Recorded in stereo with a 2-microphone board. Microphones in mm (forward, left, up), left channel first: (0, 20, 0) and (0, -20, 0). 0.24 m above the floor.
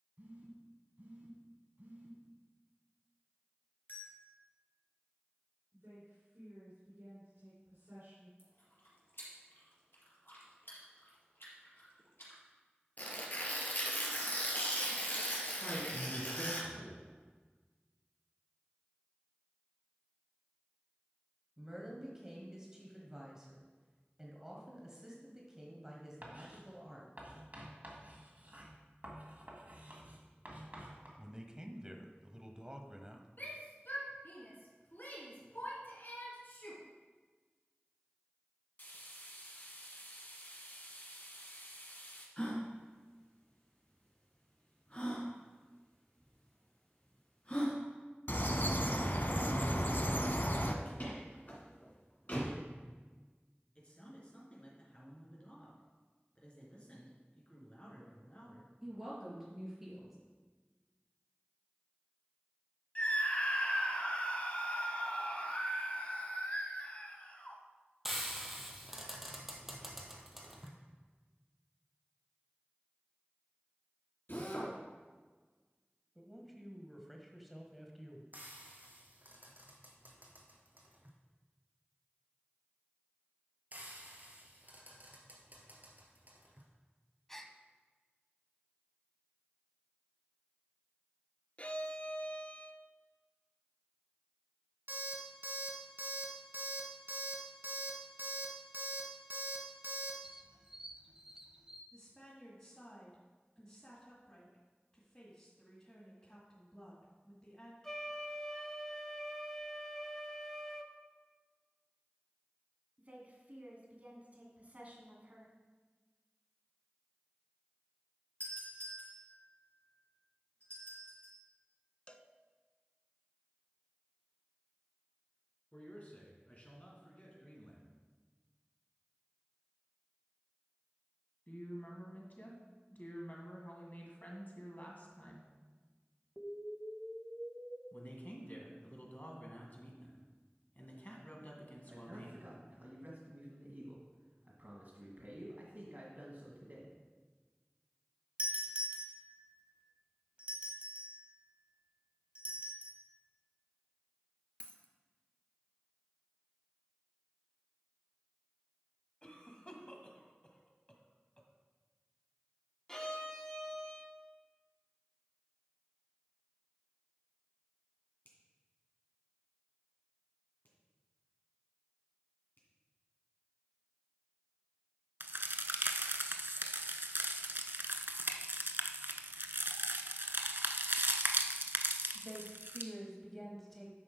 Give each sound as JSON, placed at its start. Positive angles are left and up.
{"t": 0.2, "sound": "a phone buzzing", "side_deg": -45, "distance_m": 1.7}
{"t": 3.9, "sound": "a bell", "side_deg": 60, "distance_m": 1.8}
{"t": 5.7, "sound": "a woman speaking", "side_deg": -65, "distance_m": 3.5}
{"t": 8.4, "sound": "chewing", "side_deg": 70, "distance_m": 3.5}
{"t": 13.0, "sound": "tearing paper", "side_deg": 45, "distance_m": 1.9}
{"t": 15.6, "sound": "a man speaking", "side_deg": 35, "distance_m": 2.5}
{"t": 21.6, "sound": "a woman speaking", "side_deg": -15, "distance_m": 1.6}
{"t": 26.2, "sound": "writing", "side_deg": -45, "distance_m": 1.9}
{"t": 31.2, "sound": "a man speaking", "side_deg": -20, "distance_m": 1.0}
{"t": 33.4, "sound": "a shout", "side_deg": 55, "distance_m": 2.5}
{"t": 38.8, "sound": "frying", "side_deg": 50, "distance_m": 1.8}
{"t": 42.4, "sound": "a gasp", "side_deg": 30, "distance_m": 2.5}
{"t": 48.3, "sound": "a bird", "side_deg": 55, "distance_m": 0.9}
{"t": 50.9, "sound": "a door slam", "side_deg": 40, "distance_m": 2.5}
{"t": 53.8, "sound": "a man speaking", "side_deg": 30, "distance_m": 3.0}
{"t": 58.8, "sound": "a woman speaking", "side_deg": -5, "distance_m": 4.5}
{"t": 63.0, "sound": "a scream", "side_deg": 35, "distance_m": 1.4}
{"t": 68.0, "sound": "frying", "side_deg": -5, "distance_m": 1.5}
{"t": 74.3, "sound": "a drill", "side_deg": 60, "distance_m": 3.5}
{"t": 76.2, "sound": "a man speaking", "side_deg": 0, "distance_m": 1.2}
{"t": 78.3, "sound": "frying", "side_deg": -45, "distance_m": 1.8}
{"t": 83.7, "sound": "frying", "side_deg": -45, "distance_m": 1.9}
{"t": 87.3, "sound": "a gasp", "side_deg": 5, "distance_m": 0.7}
{"t": 91.6, "sound": "a violin", "side_deg": 35, "distance_m": 0.7}
{"t": 94.9, "sound": "an alarm clock", "side_deg": -65, "distance_m": 1.7}
{"t": 100.2, "sound": "a squeak", "side_deg": -15, "distance_m": 0.9}
{"t": 101.9, "sound": "a woman speaking", "side_deg": 25, "distance_m": 2.0}
{"t": 107.8, "sound": "a flute", "side_deg": 10, "distance_m": 0.9}
{"t": 113.0, "sound": "a woman speaking", "side_deg": -40, "distance_m": 2.5}
{"t": 118.4, "sound": "a doorbell", "side_deg": 40, "distance_m": 4.5}
{"t": 122.1, "sound": "a cowbell", "side_deg": 30, "distance_m": 0.5}
{"t": 125.7, "sound": "a man speaking", "side_deg": 35, "distance_m": 2.5}
{"t": 131.5, "sound": "a woman speaking", "side_deg": 45, "distance_m": 1.9}
{"t": 136.4, "sound": "an explosion", "side_deg": 10, "distance_m": 1.1}
{"t": 137.9, "sound": "a man speaking", "side_deg": 50, "distance_m": 2.0}
{"t": 141.9, "sound": "a man speaking", "side_deg": -50, "distance_m": 1.7}
{"t": 148.4, "sound": "a doorbell", "side_deg": -35, "distance_m": 1.8}
{"t": 154.6, "sound": "a dropped coin", "side_deg": 35, "distance_m": 1.0}
{"t": 159.2, "sound": "a cough", "side_deg": 30, "distance_m": 1.6}
{"t": 162.9, "sound": "a violin", "side_deg": 15, "distance_m": 1.5}
{"t": 168.2, "sound": "a finger snap", "side_deg": 50, "distance_m": 2.5}
{"t": 175.2, "sound": "a crack", "side_deg": -65, "distance_m": 0.7}
{"t": 182.2, "sound": "a woman speaking", "side_deg": 5, "distance_m": 1.0}